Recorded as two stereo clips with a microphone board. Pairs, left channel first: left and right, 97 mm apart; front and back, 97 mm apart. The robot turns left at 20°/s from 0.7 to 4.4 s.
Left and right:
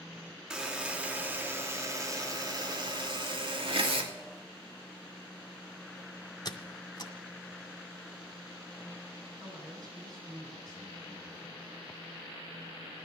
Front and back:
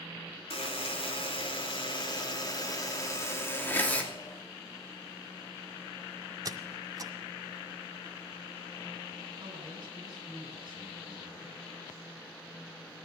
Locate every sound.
0.5 s a buzzer: 5° right, 2.5 m; by 4.1 s 75° right, 2.5 m
6.5 s a squeak: 135° left, 1.8 m
9.4 s a man speaking: 135° right, 8.5 m